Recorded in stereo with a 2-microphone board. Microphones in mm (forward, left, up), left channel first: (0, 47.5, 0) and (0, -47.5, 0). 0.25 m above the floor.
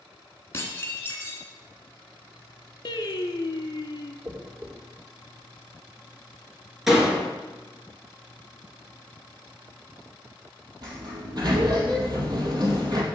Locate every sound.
0.5 s dishes clattering: 25° left (ahead or behind), 1.6 m
2.9 s singing: 55° left (ahead or behind), 0.7 m
4.2 s a dropped coin: 35° right (ahead or behind), 4 m
6.9 s a door slam: 5° right (ahead or behind), 2.5 m
10.8 s a sliding door: 50° right (ahead or behind), 1.9 m